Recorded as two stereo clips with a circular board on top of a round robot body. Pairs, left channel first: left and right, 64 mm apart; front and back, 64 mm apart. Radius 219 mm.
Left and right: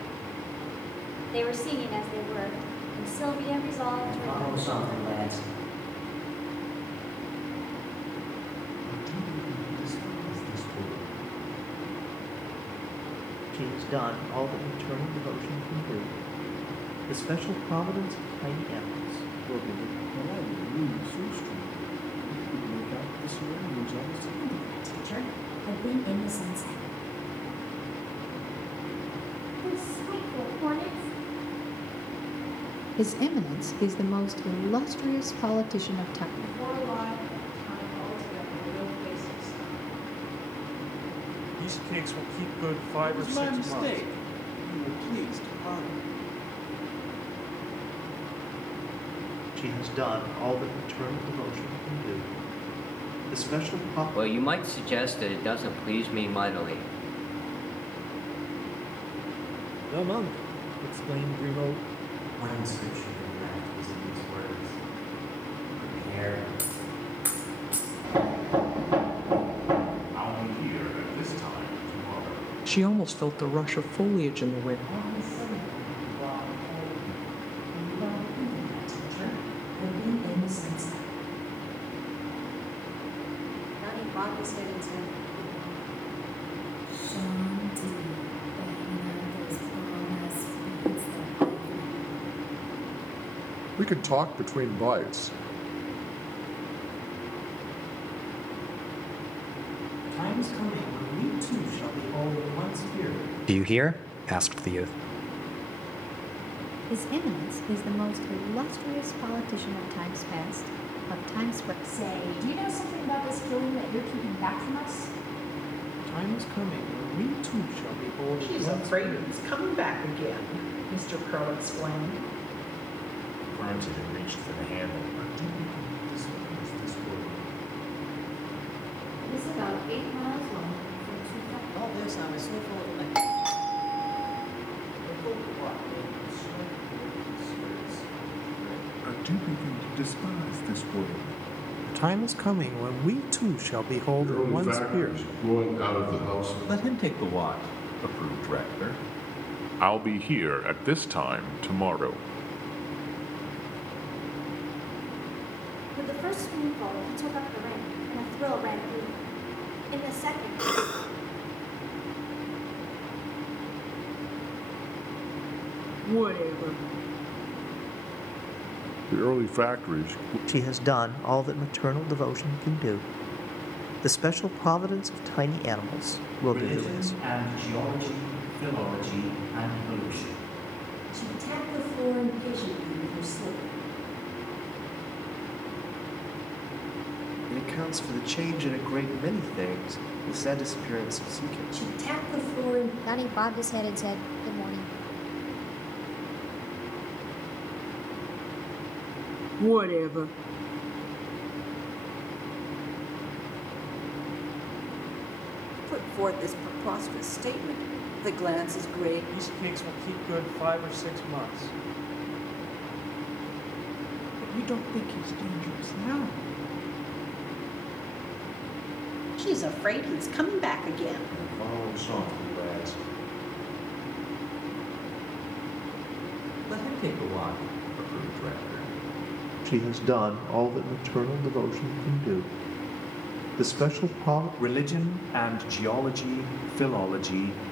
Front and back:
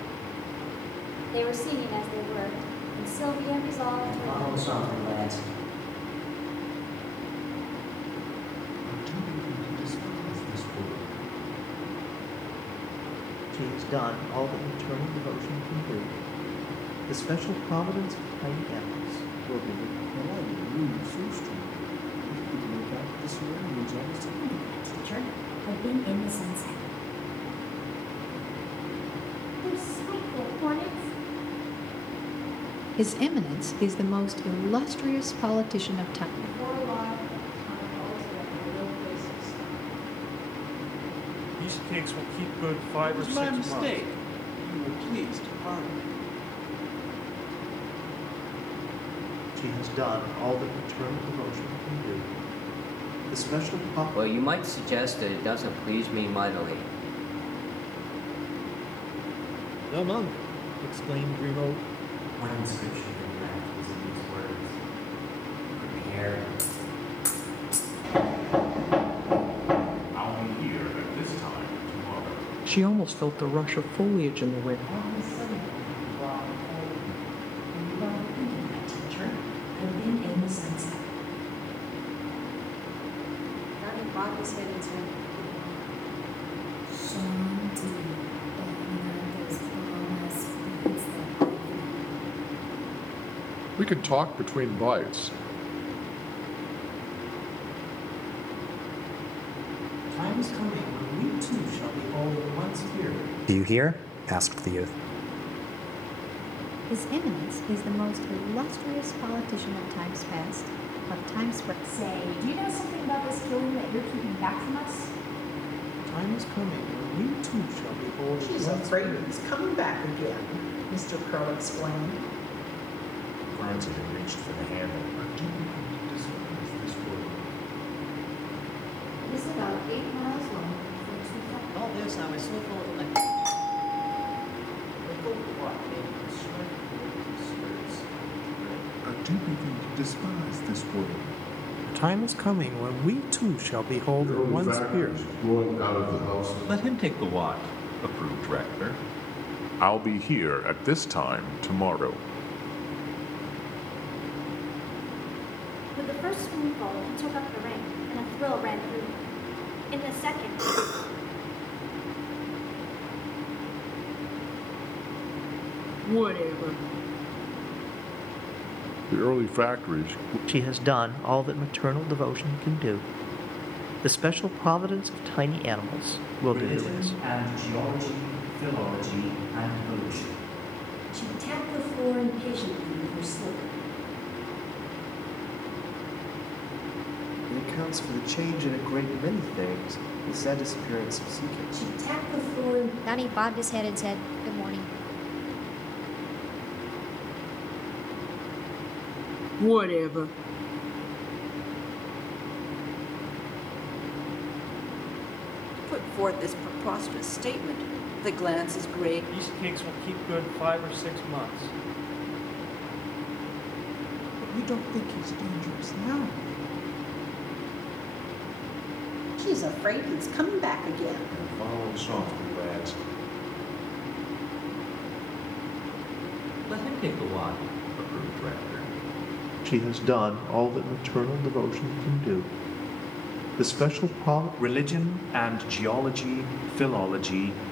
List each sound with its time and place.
1.3 s a woman speaking: 15° left, 3.5 m
4.0 s a man speaking: 145° right, 7 m
8.8 s a man speaking: 80° left, 7 m
13.5 s a man speaking: 25° right, 0.9 m
20.1 s a man speaking: 155° left, 2.0 m
24.4 s a woman speaking: 60° left, 5 m
29.6 s a woman speaking: 45° right, 2 m
33.0 s a woman speaking: 85° left, 1.4 m
36.4 s a woman speaking: straight behind, 8 m
41.6 s a man speaking: 125° right, 1.3 m
43.0 s a woman speaking: 105° left, 2 m
49.6 s a man speaking: 160° right, 2.5 m
54.1 s a man speaking: 155° left, 1.5 m
59.9 s a man speaking: 75° right, 0.8 m
62.4 s a man speaking: 125° right, 7.5 m
66.6 s a dropped coin: 30° right, 4 m
68.0 s hammering: 95° right, 1.9 m
70.1 s a man speaking: 55° right, 8 m
72.7 s a woman speaking: 170° left, 1.0 m
74.9 s a woman speaking: 100° right, 5.5 m
78.4 s a woman speaking: 100° right, 9 m
83.8 s a woman speaking: 135° right, 3 m
86.9 s a woman speaking: 145° left, 6.5 m
90.8 s dishes clattering: 25° right, 1.0 m
93.8 s a man speaking: 110° right, 0.8 m
100.0 s a man speaking: 140° left, 7.5 m
103.5 s a man speaking: 165° right, 0.6 m
106.9 s a woman speaking: 135° right, 1.3 m
111.8 s a woman speaking: 55° left, 6.5 m
116.0 s a man speaking: 25° left, 1.2 m
118.4 s a woman speaking: 25° right, 4 m
123.4 s a man speaking: 30° left, 3.5 m
125.2 s a man speaking: 110° right, 3.5 m
129.2 s a woman speaking: 30° right, 4 m
131.7 s a man speaking: 75° left, 1.9 m
133.2 s a doorbell: 155° right, 1.6 m
135.1 s a man speaking: 85° left, 4 m
139.0 s a man speaking: 145° left, 1.4 m
141.9 s a man speaking: 130° right, 0.7 m
144.2 s a man speaking: 5° left, 6.5 m
146.7 s a man speaking: 105° left, 1.6 m
149.8 s a man speaking: 30° right, 0.7 m
156.0 s a woman speaking: 65° right, 3 m
160.6 s a cough: 160° left, 1.6 m
166.1 s a woman speaking: 115° right, 1.2 m
169.1 s a man speaking: 125° right, 0.6 m
170.5 s a man speaking: 115° left, 0.5 m
176.5 s a man speaking: 145° right, 7 m
181.1 s a woman speaking: 95° right, 6 m
187.5 s a man speaking: 5° right, 1.7 m
191.7 s a woman speaking: 170° right, 6 m
193.1 s a woman speaking: 100° left, 0.8 m
199.6 s a woman speaking: 90° right, 0.6 m
205.8 s a woman speaking: 75° right, 1.5 m
209.3 s a man speaking: 115° right, 1.3 m
214.4 s a woman speaking: 25° left, 1.7 m
219.4 s a woman speaking: 170° right, 2.5 m
221.3 s a man speaking: 95° left, 5 m
226.7 s a man speaking: 110° right, 3.5 m
229.7 s a man speaking: 100° right, 0.9 m
234.6 s a man speaking: 75° left, 1.5 m